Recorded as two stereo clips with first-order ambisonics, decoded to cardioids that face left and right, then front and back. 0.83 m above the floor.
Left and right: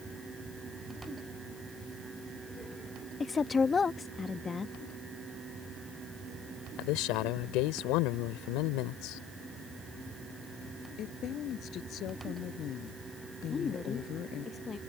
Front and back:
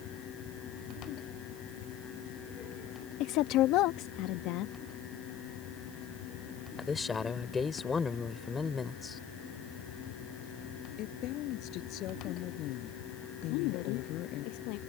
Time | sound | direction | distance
3.2 | a woman speaking | 20° left | ?
6.8 | a man speaking | 70° left | ?
11.0 | a woman speaking | 40° left | ?
13.5 | a woman speaking | 20° left | ?